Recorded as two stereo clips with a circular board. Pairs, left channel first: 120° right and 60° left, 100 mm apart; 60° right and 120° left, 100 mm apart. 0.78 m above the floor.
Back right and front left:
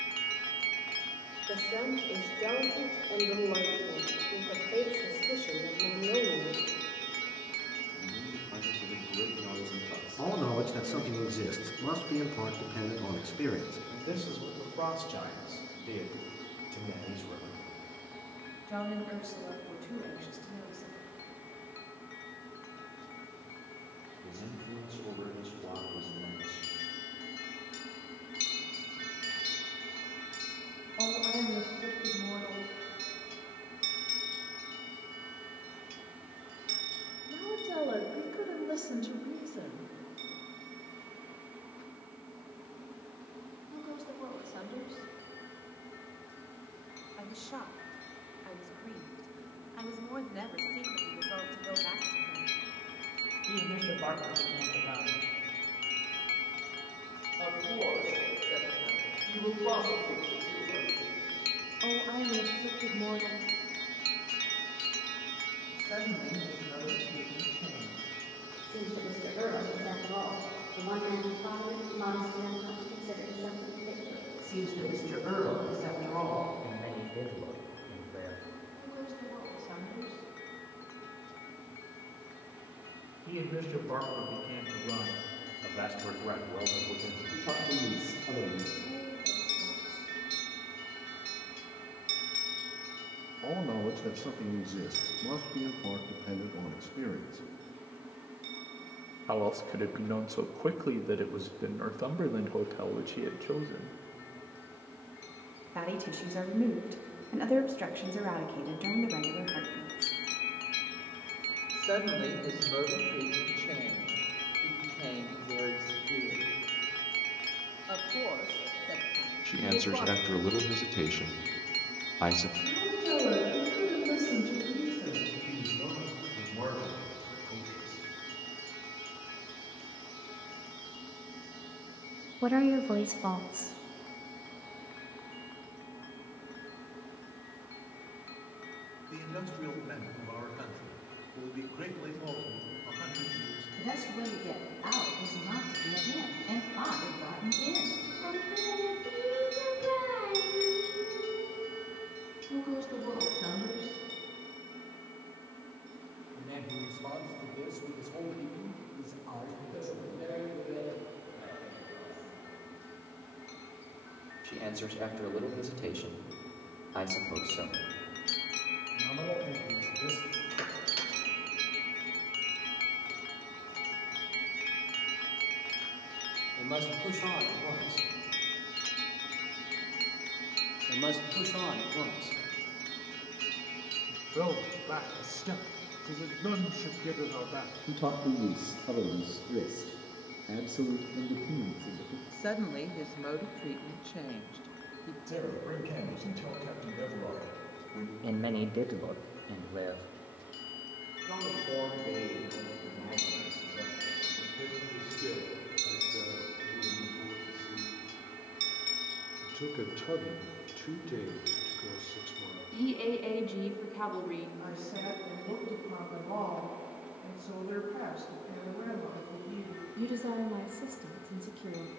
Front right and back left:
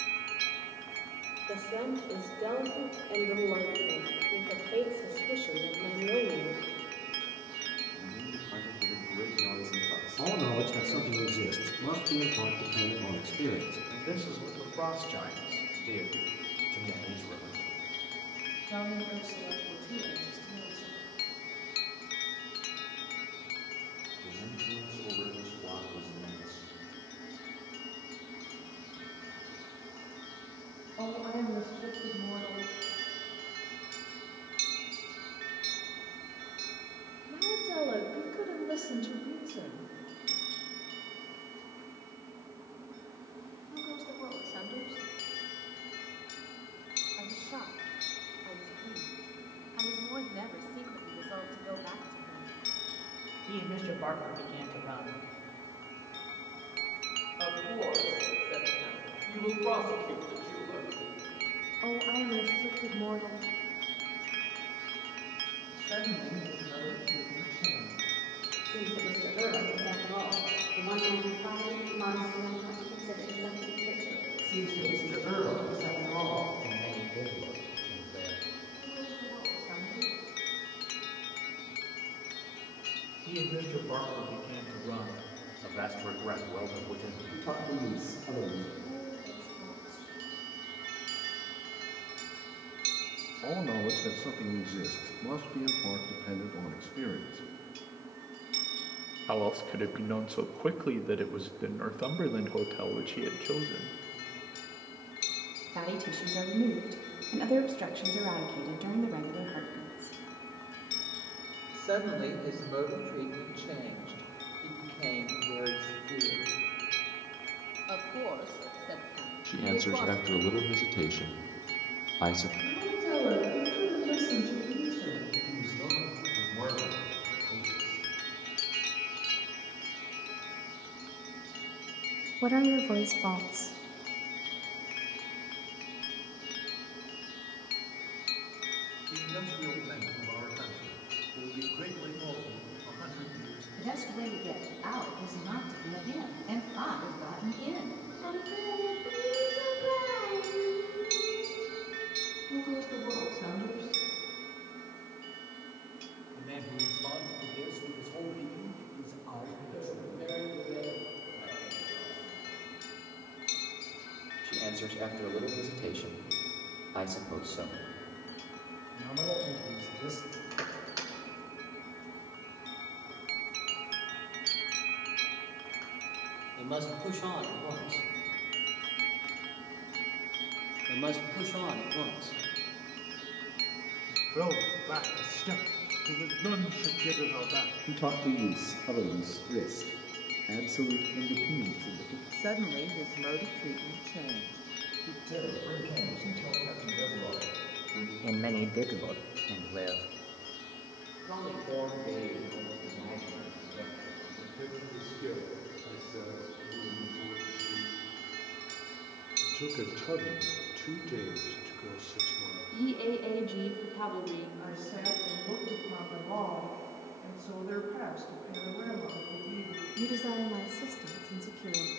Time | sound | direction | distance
1.5 | a woman speaking | 110° left | 2.5 m
7.9 | a man speaking | 70° left | 1.8 m
10.2 | a man speaking | 40° right | 1.4 m
13.9 | a man speaking | 45° left | 2.5 m
18.7 | a woman speaking | straight ahead | 4.5 m
24.2 | a man speaking | 60° left | 1.8 m
31.0 | a woman speaking | 15° right | 4.5 m
37.3 | a woman speaking | 95° left | 1.9 m
43.7 | a woman speaking | 30° left | 2.5 m
47.2 | a woman speaking | 150° left | 1.1 m
53.5 | a man speaking | 65° left | 3.5 m
57.4 | a woman speaking | 45° left | 5 m
61.8 | a woman speaking | 85° left | 1.2 m
65.7 | a woman speaking | 5° right | 4 m
68.5 | a woman speaking | 75° left | 2.5 m
74.3 | a woman speaking | straight ahead | 5.5 m
76.6 | a man speaking | straight ahead | 2.5 m
78.8 | a woman speaking | 20° left | 5.5 m
83.3 | a man speaking | 120° left | 2.5 m
85.6 | a man speaking | 60° left | 1.9 m
87.3 | a man speaking | 5° left | 2.5 m
88.8 | a woman speaking | 95° left | 5.5 m
93.4 | a man speaking | 55° left | 0.9 m
99.3 | a man speaking | 50° left | 0.5 m
105.8 | a woman speaking | 125° left | 1.3 m
111.7 | a woman speaking | 105° left | 2.5 m
117.9 | a woman speaking | 95° left | 1.0 m
119.5 | a man speaking | 40° right | 0.7 m
122.6 | a woman speaking | 5° left | 4.5 m
125.4 | a man speaking | 40° left | 3 m
132.4 | a woman speaking | 115° left | 0.6 m
139.1 | a man speaking | 130° left | 2 m
143.8 | a woman speaking | 70° left | 4.5 m
148.2 | singing | 5° right | 1.1 m
152.5 | a woman speaking | 15° right | 4.5 m
156.3 | a man speaking | 15° left | 2.5 m
159.3 | a woman speaking | 40° left | 5.5 m
164.4 | a man speaking | 115° left | 2 m
168.9 | a man speaking | 170° left | 1.6 m
170.3 | crushing | 65° left | 2.5 m
176.6 | a man speaking | 110° left | 2 m
180.9 | a man speaking | 145° left | 1.3 m
184.1 | a man speaking | 70° left | 0.9 m
187.9 | a man speaking | 35° left | 0.8 m
192.3 | a woman speaking | 165° left | 0.6 m
195.3 | a man speaking | 115° left | 2.5 m
198.2 | a man speaking | 65° left | 0.6 m
201.2 | a man speaking | 90° left | 3 m
204.6 | a man speaking | 75° left | 2.5 m
209.4 | a man speaking | 175° right | 1.1 m
212.7 | a woman speaking | 25° right | 1.8 m
214.6 | a woman speaking | 60° left | 4.5 m
220.0 | a woman speaking | 70° left | 0.9 m